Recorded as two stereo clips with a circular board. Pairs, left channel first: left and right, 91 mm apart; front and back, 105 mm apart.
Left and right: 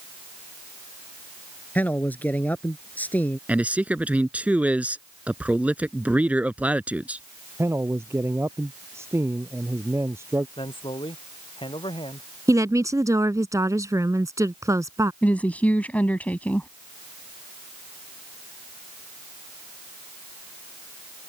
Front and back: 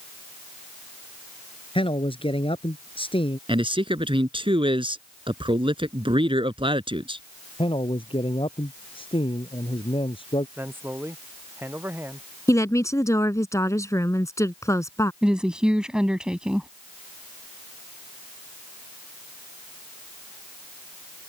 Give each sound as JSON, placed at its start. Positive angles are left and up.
{"t": 1.8, "sound": "a man speaking", "azimuth_deg": 20}
{"t": 3.5, "sound": "a man speaking", "azimuth_deg": -165}
{"t": 7.6, "sound": "a man speaking", "azimuth_deg": -30}
{"t": 10.6, "sound": "a man speaking", "azimuth_deg": 110}
{"t": 12.5, "sound": "a woman speaking", "azimuth_deg": -50}
{"t": 15.2, "sound": "a woman speaking", "azimuth_deg": 115}